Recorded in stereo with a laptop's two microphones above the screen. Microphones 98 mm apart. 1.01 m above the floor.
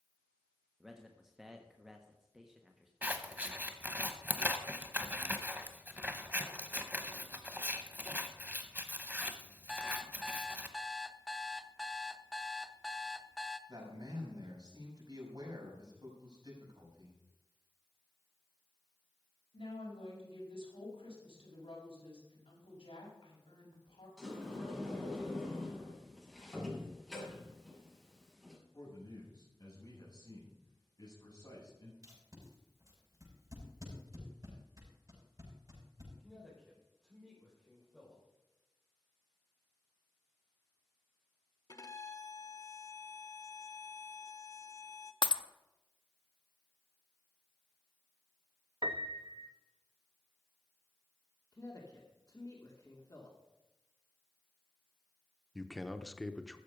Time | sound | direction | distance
0.8 | a man speaking | 5° right (ahead or behind) | 1.5 m
3.0 | scissors | 15° right (ahead or behind) | 0.9 m
9.7 | an alarm clock | 5° left (ahead or behind) | 0.6 m
13.7 | a man speaking | 45° right (ahead or behind) | 5.5 m
19.5 | a woman speaking | 70° left (ahead or behind) | 5.5 m
24.2 | a sliding door | 5° left (ahead or behind) | 6 m
28.7 | a man speaking | 50° left (ahead or behind) | 7 m
32.0 | tape being pulled | 35° right (ahead or behind) | 7.5 m
36.2 | a man speaking | 5° left (ahead or behind) | 5 m
41.7 | a violin | 40° left (ahead or behind) | 0.8 m
45.2 | breaking glass | 55° left (ahead or behind) | 0.7 m
48.8 | a piano | 55° right (ahead or behind) | 0.9 m
51.5 | a man speaking | 40° left (ahead or behind) | 2.5 m
55.5 | a man speaking | 5° left (ahead or behind) | 0.8 m